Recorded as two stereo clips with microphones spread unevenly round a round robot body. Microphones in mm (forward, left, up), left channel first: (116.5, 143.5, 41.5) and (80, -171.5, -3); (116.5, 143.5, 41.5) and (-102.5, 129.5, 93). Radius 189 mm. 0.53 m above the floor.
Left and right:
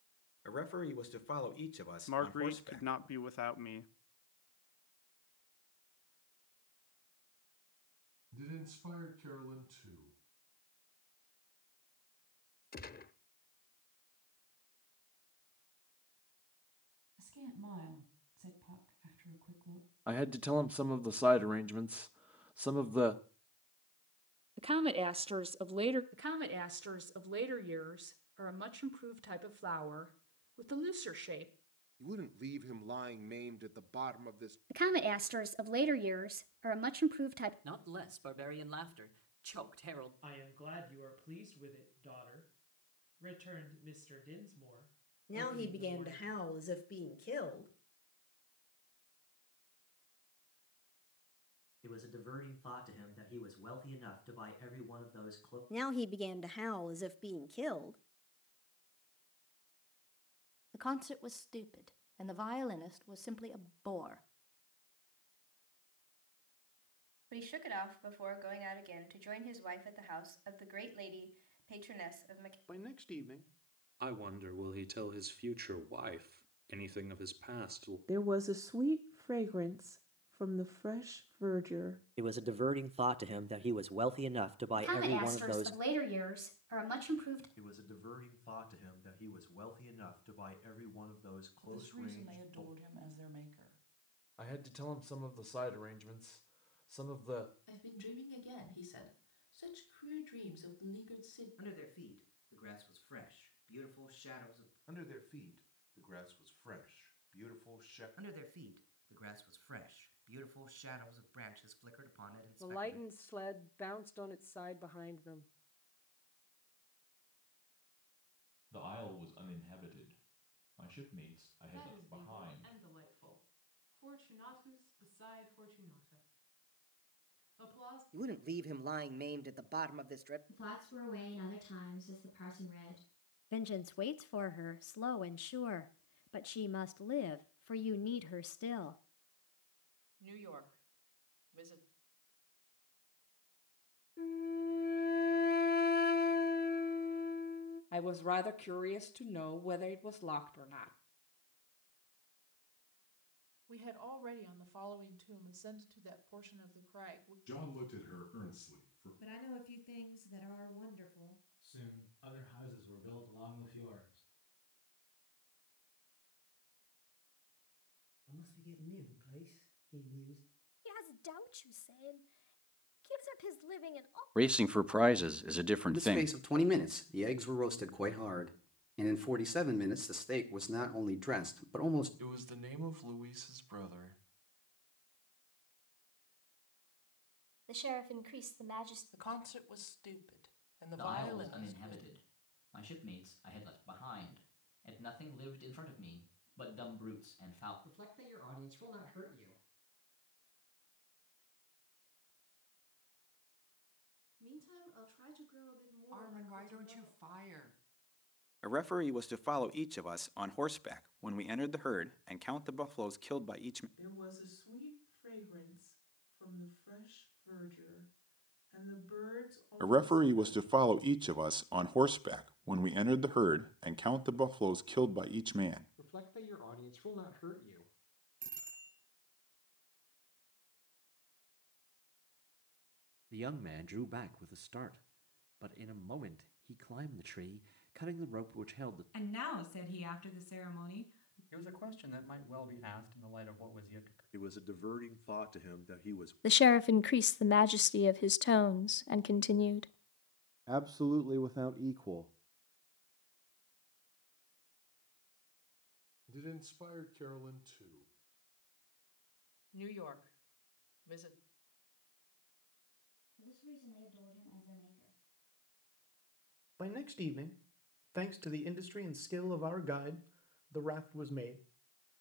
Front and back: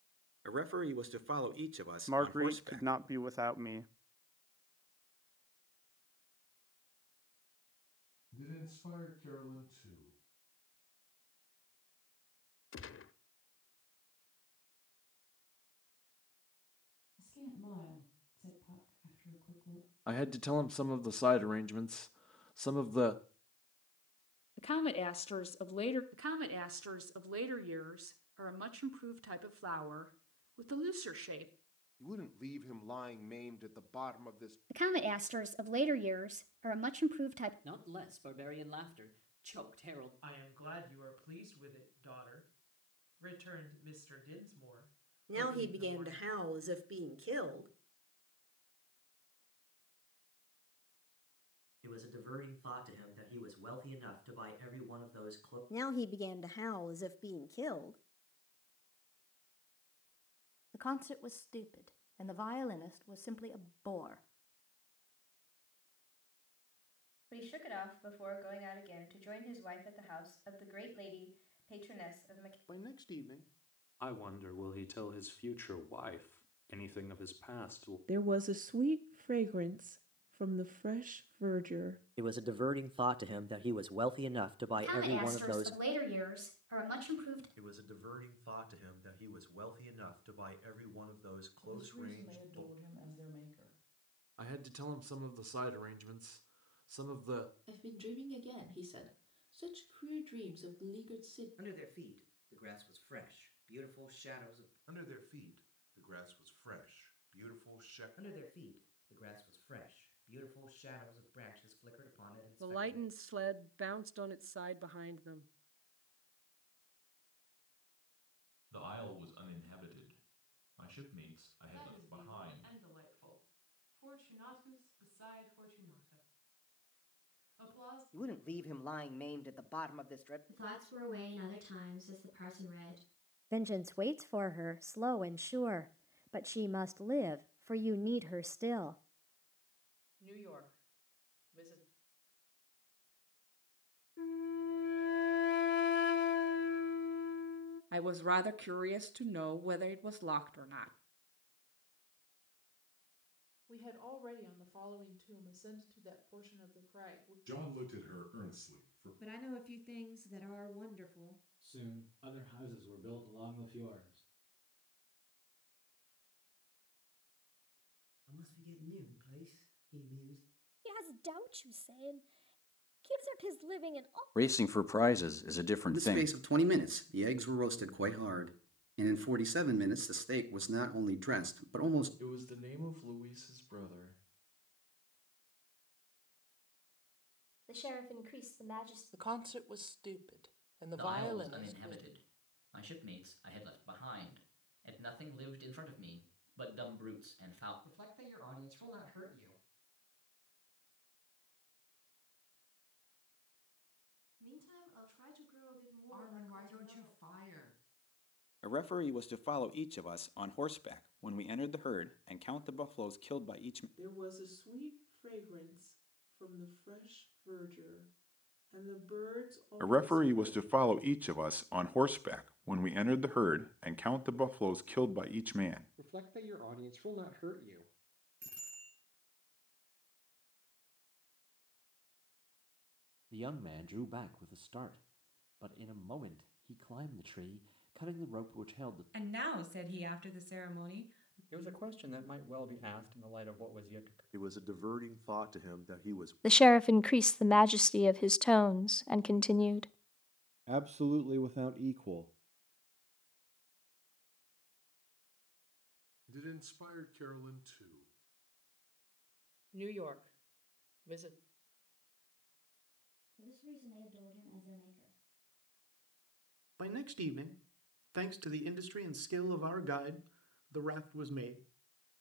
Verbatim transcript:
A referee was to follow each of us on Marguerite horseback. Could not be without me. And it inspired Carolyn too. A scant mile, said Puck after a quick look. I had to tell him some of the side arrangements, some of the... The Comet asters of later Comet asters of later years are a much improved type of flower with a looser shape. You wouldn't leave him lying maimed at the bottom of this... The Comet asters of later years are a much improved type... Not less barbarian laughter, choked Harold. I am glad you are pleased with it, daughter, returned Mister Dinsmore. Now he began to howl as if being killed. It was a diverting thought to him that he was wealthy enough to buy every one of those clothes. Now he began to howl as if being killed. The concert was stupid, and the violinist was simply a bore. But he shook it off before going out again to join his wife at the house of the great lady patroness of Mac... By next evening... I wonder, will he tell his future wife anything of his past? There was a sweet fragrance from the fresh verdure. It was a diverting thought to him that he was wealthy enough to buy every one of those... of later years are a much improved... It was a diverting thought to him that he was wealthy enough to buy every one of those close-range... They adored him as their maker. I had to tell him some of the side arrangements, some of the... I've been dreaming again, he said. Such queer dreams of beleaguered city. Under their feet, the grass was fresh. Beautiful shadows of... Under their feet, the grass was fresh. Beautiful shadows... Under their feet, the grass was fresh. Beautiful shadows of branches flickered upon it. The lightened sled bounced on its side behind them. The isle was uninhabited. My shipmates I had left behind. And delightful. Fortunatus beside Fortunata. Applause. You wouldn't leave him lying maimed at the bottom of this dread... The thoughts were away in other times as the parson read. Vengeance waits for her, slow and sure, but she must live, for you need her still. New York. Visit. I was rather curious to know whether it was locked or not. We had already on the following tomb ascended to that portion of the crag. Which John looked at her earnestly. For... But I know a few things that are wonderful. Soon, other houses were built along the fjords. I must be getting near the place, he mused. He has doubt, you say, and gives up his living and all. Racing for prizes is a different thing. In the space of twenty minutes, the eggs were roasted quite hard. And in forty-seven minutes, the steak was not only dressed, but almost... It was the name of Louise's brother. The sheriff increased the majesty... The concert was stupid, and the, the violinist... was uninhabited. My shipmates I had left behind, and nothing lived in front of me but dumb brutes and foul... Reflect that your audience will not hurt you. Meantime, I'll try to grow a bit more... Armin, why don't you fire? A referee was to follow each of us on horseback when we entered the herd and count the buffaloes killed by each man. There was a sweet fragrance from the fresh verdure, and the birds... A referee was to follow each of us on horseback when we entered the herd and count the buffaloes killed by each man. Reflect that your audience will not hurt you. The young man drew back with a start, but in a moment he climbed the tree, cutting the rope which held the... And now, said he after the ceremony... It was a question that might well be asked in the light of what was yet to come. It was a diverting thought to him that he was... The sheriff increased the majesty of his tones and continued. Absolutely without equal. It inspired Carolyn too. New York. Visit... For this reason they adored him as their maker. By next evening, thanks to the industry and skill of our guide, the raft was made.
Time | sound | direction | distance
0.5 | a man speaking | 145° left | 1.4 m
2.1 | a man speaking | 95° left | 0.8 m
8.3 | a man speaking | 70° right | 5.5 m
12.7 | a gunshot | 15° left | 1.0 m
17.2 | a woman speaking | 65° right | 4.5 m
20.1 | a man speaking | 40° right | 0.8 m
24.6 | a woman speaking | 35° right | 1.0 m
26.1 | a woman speaking | 145° right | 1.5 m
32.0 | a man speaking | 70° right | 0.9 m
34.7 | a woman speaking | 120° right | 0.8 m
37.6 | a man speaking | 110° right | 1.6 m
40.2 | a woman speaking | 165° right | 5 m
45.3 | a woman speaking | 155° left | 2.5 m
51.8 | a man speaking | 165° left | 6 m
55.7 | a woman speaking | 20° right | 0.8 m
60.7 | a woman speaking | 25° right | 1.0 m
67.3 | a woman speaking | 80° right | 3 m
72.7 | a man speaking | 15° right | 1.4 m
74.0 | a man speaking | 60° right | 1.6 m
78.1 | a woman speaking | 145° right | 0.8 m
82.2 | a man speaking | 105° right | 0.7 m
84.8 | a woman speaking | 145° right | 4 m
87.6 | a man speaking | 155° left | 3 m
91.6 | a woman speaking | 95° right | 4.5 m
94.4 | a man speaking | 175° left | 1.7 m
97.7 | a woman speaking | 120° left | 7.5 m
101.6 | a man speaking | 140° left | 5.5 m
104.9 | a man speaking | 175° left | 3.5 m
108.2 | a man speaking | 55° right | 3 m
112.6 | a woman speaking | 175° left | 0.9 m
118.7 | a man speaking | 175° right | 3 m
121.7 | a woman speaking | 150° right | 5 m
128.1 | a man speaking | 60° right | 0.9 m
130.5 | a woman speaking | 150° left | 6.5 m
133.5 | a woman speaking | 90° left | 0.7 m
140.2 | a woman speaking | 85° right | 2.5 m
144.2 | a flute | 20° left | 1.0 m
147.9 | a woman speaking | 155° left | 1.2 m
153.7 | a woman speaking | 95° right | 2.5 m
157.5 | a man speaking | 150° left | 8 m
159.2 | a woman speaking | 95° left | 5.5 m
161.6 | a man speaking | 115° left | 7 m
168.3 | a man speaking | straight behind | 8 m
170.8 | a woman speaking | 110° left | 1.1 m
174.3 | a man speaking | 30° right | 0.7 m
175.9 | a man speaking | 175° right | 1.7 m
182.2 | a man speaking | 110° right | 2 m
187.7 | a woman speaking | 85° right | 3 m
189.1 | a woman speaking | 110° left | 2 m
191.0 | a man speaking | 160° left | 5 m
197.8 | a man speaking | 155° right | 4.5 m
204.4 | a woman speaking | 155° right | 6 m
206.1 | a woman speaking | 130° right | 4 m
208.6 | a man speaking | 15° right | 0.8 m
214.0 | a woman speaking | 120° left | 8.5 m
219.8 | a man speaking | 70° right | 0.7 m
226.0 | a man speaking | 130° left | 1.6 m
228.4 | a bicycle bell | 125° right | 8 m
233.3 | a man speaking | 100° right | 0.8 m
239.1 | a woman speaking | 140° left | 4 m
241.5 | a man speaking | 115° left | 3 m
244.3 | a man speaking | 100° left | 1.0 m
246.4 | a woman speaking | 55° left | 0.7 m
250.7 | a man speaking | 130° right | 0.6 m
256.3 | a man speaking | 165° right | 1.7 m
259.7 | a woman speaking | 120° left | 2 m
263.4 | a woman speaking | 135° left | 7 m
266.8 | a man speaking | 175° right | 1.8 m